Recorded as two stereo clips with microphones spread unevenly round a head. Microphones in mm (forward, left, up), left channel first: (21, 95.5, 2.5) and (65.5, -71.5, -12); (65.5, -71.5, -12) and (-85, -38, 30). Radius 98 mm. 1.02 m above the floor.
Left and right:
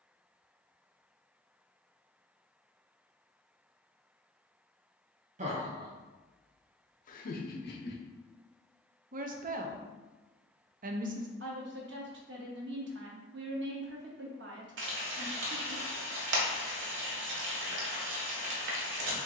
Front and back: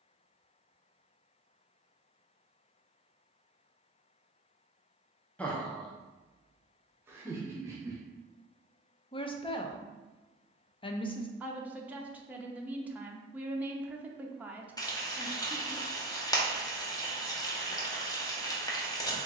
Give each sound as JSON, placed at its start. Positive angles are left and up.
{"t": 5.4, "sound": "laughter", "azimuth_deg": -75, "distance_m": 0.6}
{"t": 9.1, "sound": "a woman speaking", "azimuth_deg": -50, "distance_m": 0.6}
{"t": 11.4, "sound": "a woman speaking", "azimuth_deg": -110, "distance_m": 0.8}
{"t": 14.8, "sound": "frying", "azimuth_deg": -85, "distance_m": 1.2}